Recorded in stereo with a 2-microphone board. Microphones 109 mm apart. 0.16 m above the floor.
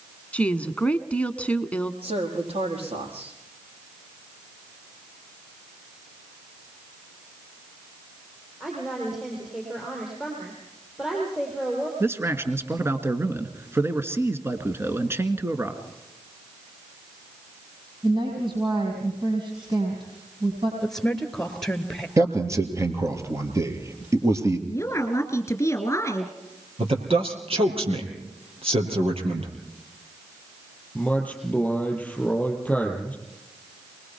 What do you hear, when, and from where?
0.3 s a woman speaking: 10° left (ahead or behind), 1.2 m
2.0 s a woman speaking: 65° right (ahead or behind), 7 m
8.6 s a woman speaking: 5° right (ahead or behind), 4.5 m
12.0 s a man speaking: 25° right (ahead or behind), 1.9 m
18.0 s a woman speaking: 45° right (ahead or behind), 5 m
20.8 s a woman speaking: 5° left (ahead or behind), 2.5 m
22.2 s a man speaking: 25° right (ahead or behind), 3 m
24.7 s a woman speaking: 25° left (ahead or behind), 2.0 m
26.8 s a man speaking: 60° right (ahead or behind), 4.5 m
30.9 s a man speaking: 10° left (ahead or behind), 5.5 m